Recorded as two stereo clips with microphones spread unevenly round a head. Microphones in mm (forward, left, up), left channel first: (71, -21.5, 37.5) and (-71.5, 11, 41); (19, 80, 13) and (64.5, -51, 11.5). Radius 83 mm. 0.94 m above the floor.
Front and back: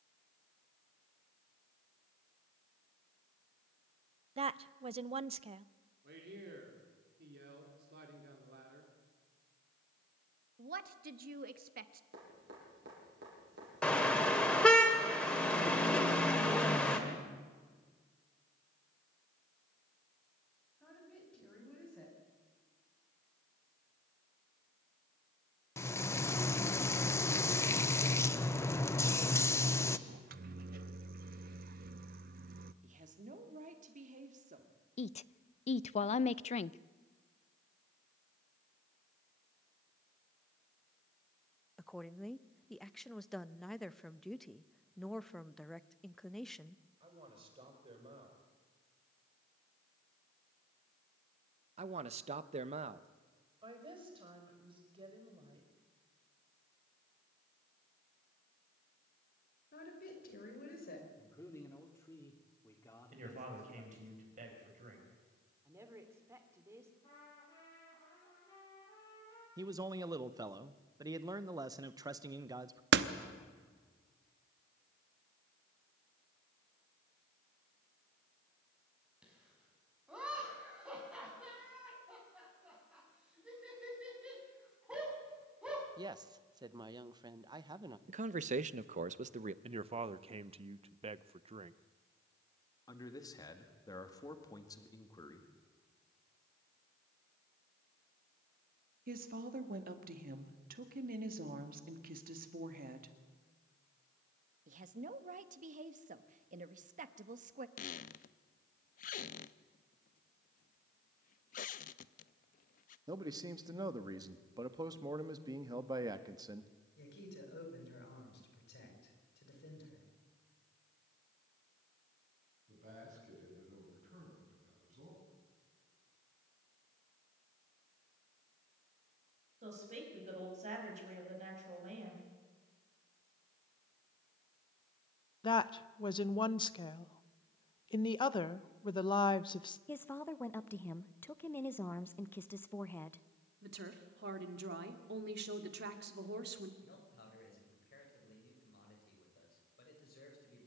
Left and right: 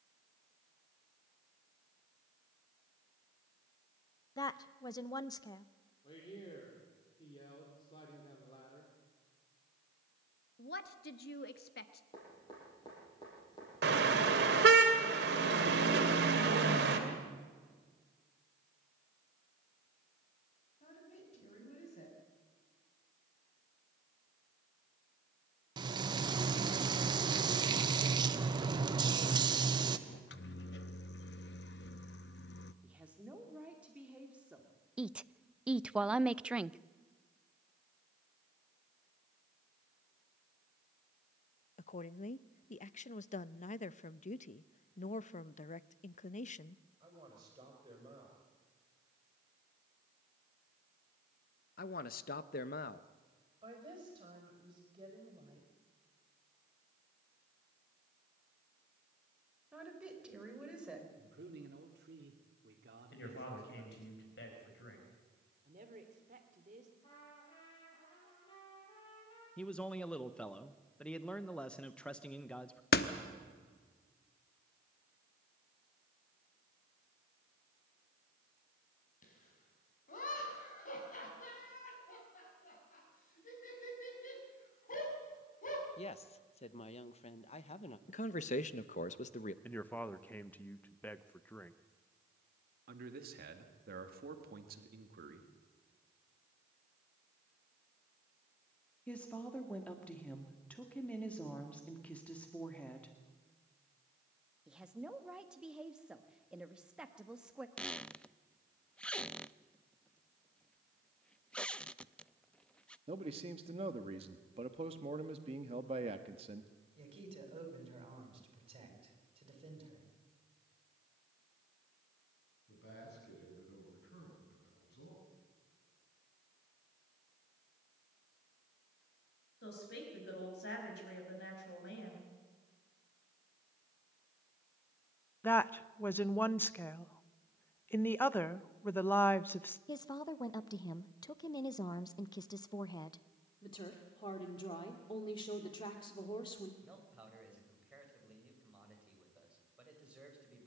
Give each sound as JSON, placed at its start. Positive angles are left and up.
{"t": 4.4, "sound": "a woman speaking", "azimuth_deg": 160, "distance_m": 0.5}
{"t": 6.0, "sound": "a man speaking", "azimuth_deg": 175, "distance_m": 3.5}
{"t": 10.6, "sound": "a woman speaking", "azimuth_deg": 135, "distance_m": 1.1}
{"t": 12.1, "sound": "dripping", "azimuth_deg": 180, "distance_m": 7.0}
{"t": 13.8, "sound": "a car horn", "azimuth_deg": -95, "distance_m": 2.0}
{"t": 20.8, "sound": "a woman speaking", "azimuth_deg": 70, "distance_m": 7.0}
{"t": 25.8, "sound": "frying", "azimuth_deg": -65, "distance_m": 0.8}
{"t": 30.1, "sound": "a microwave", "azimuth_deg": 135, "distance_m": 0.7}
{"t": 32.8, "sound": "a woman speaking", "azimuth_deg": -155, "distance_m": 1.9}
{"t": 35.0, "sound": "a woman speaking", "azimuth_deg": 10, "distance_m": 0.5}
{"t": 41.8, "sound": "a woman speaking", "azimuth_deg": 75, "distance_m": 0.6}
{"t": 47.0, "sound": "a man speaking", "azimuth_deg": -140, "distance_m": 5.0}
{"t": 51.8, "sound": "a man speaking", "azimuth_deg": 120, "distance_m": 0.7}
{"t": 53.6, "sound": "a woman speaking", "azimuth_deg": -135, "distance_m": 5.0}
{"t": 59.7, "sound": "a woman speaking", "azimuth_deg": 15, "distance_m": 5.5}
{"t": 61.2, "sound": "a man speaking", "azimuth_deg": -90, "distance_m": 2.0}
{"t": 63.1, "sound": "a man speaking", "azimuth_deg": 125, "distance_m": 5.0}
{"t": 65.7, "sound": "a woman speaking", "azimuth_deg": -120, "distance_m": 2.5}
{"t": 67.0, "sound": "a trumpet", "azimuth_deg": 55, "distance_m": 9.0}
{"t": 69.6, "sound": "a man speaking", "azimuth_deg": -175, "distance_m": 0.7}
{"t": 72.9, "sound": "a door slam", "azimuth_deg": 150, "distance_m": 0.9}
{"t": 79.2, "sound": "laughter", "azimuth_deg": 85, "distance_m": 6.0}
{"t": 86.0, "sound": "a woman speaking", "azimuth_deg": 115, "distance_m": 0.8}
{"t": 88.1, "sound": "a man speaking", "azimuth_deg": 140, "distance_m": 0.7}
{"t": 89.6, "sound": "a man speaking", "azimuth_deg": -175, "distance_m": 0.7}
{"t": 92.9, "sound": "a man speaking", "azimuth_deg": -80, "distance_m": 1.8}
{"t": 99.1, "sound": "a woman speaking", "azimuth_deg": -165, "distance_m": 1.9}
{"t": 104.7, "sound": "a woman speaking", "azimuth_deg": -155, "distance_m": 1.1}
{"t": 107.8, "sound": "a squeak", "azimuth_deg": 25, "distance_m": 0.6}
{"t": 113.1, "sound": "a man speaking", "azimuth_deg": -125, "distance_m": 1.2}
{"t": 117.0, "sound": "a man speaking", "azimuth_deg": -20, "distance_m": 5.5}
{"t": 122.7, "sound": "a man speaking", "azimuth_deg": 125, "distance_m": 7.5}
{"t": 129.6, "sound": "a woman speaking", "azimuth_deg": 120, "distance_m": 5.0}
{"t": 135.4, "sound": "a woman speaking", "azimuth_deg": 35, "distance_m": 0.6}
{"t": 139.9, "sound": "a woman speaking", "azimuth_deg": 55, "distance_m": 0.7}
{"t": 143.6, "sound": "a woman speaking", "azimuth_deg": 175, "distance_m": 2.0}
{"t": 146.8, "sound": "a man speaking", "azimuth_deg": 10, "distance_m": 6.0}